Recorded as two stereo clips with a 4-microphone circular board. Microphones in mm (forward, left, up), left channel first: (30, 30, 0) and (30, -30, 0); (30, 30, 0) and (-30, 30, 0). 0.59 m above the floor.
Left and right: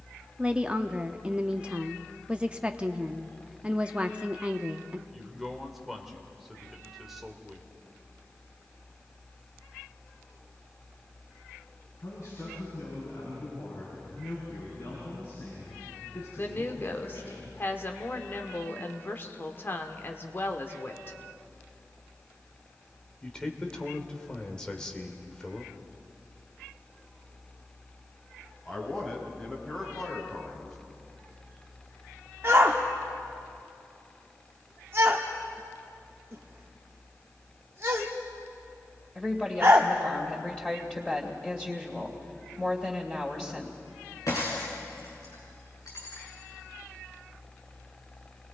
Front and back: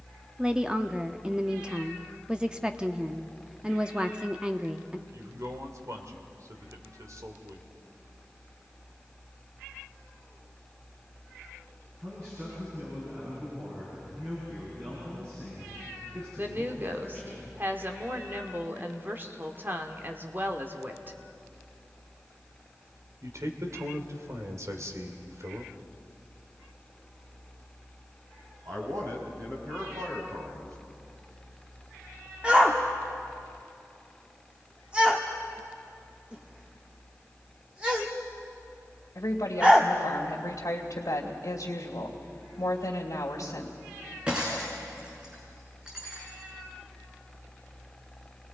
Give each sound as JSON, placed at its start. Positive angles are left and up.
{"t": 0.4, "sound": "a woman speaking", "azimuth_deg": -130, "distance_m": 0.7}
{"t": 5.1, "sound": "a man speaking", "azimuth_deg": -175, "distance_m": 2.0}
{"t": 12.0, "sound": "a man speaking", "azimuth_deg": 135, "distance_m": 6.5}
{"t": 16.4, "sound": "a woman speaking", "azimuth_deg": 135, "distance_m": 1.6}
{"t": 23.2, "sound": "a man speaking", "azimuth_deg": 165, "distance_m": 2.0}
{"t": 28.6, "sound": "a man speaking", "azimuth_deg": 170, "distance_m": 4.5}
{"t": 32.4, "sound": "a shout", "azimuth_deg": -115, "distance_m": 1.0}
{"t": 39.1, "sound": "a woman speaking", "azimuth_deg": 10, "distance_m": 2.5}
{"t": 44.3, "sound": "breaking glass", "azimuth_deg": 110, "distance_m": 7.0}